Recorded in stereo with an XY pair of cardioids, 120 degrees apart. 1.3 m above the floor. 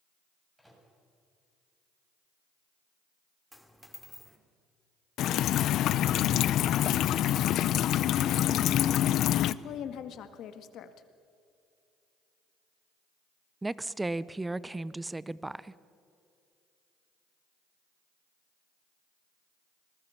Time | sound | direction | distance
0.6 | a microwave | 5° right | 8 m
3.5 | a dropped coin | 5° left | 2 m
5.2 | dripping | 65° left | 0.6 m
9.6 | a woman speaking | 65° left | 1.8 m
13.6 | a woman speaking | 10° right | 0.7 m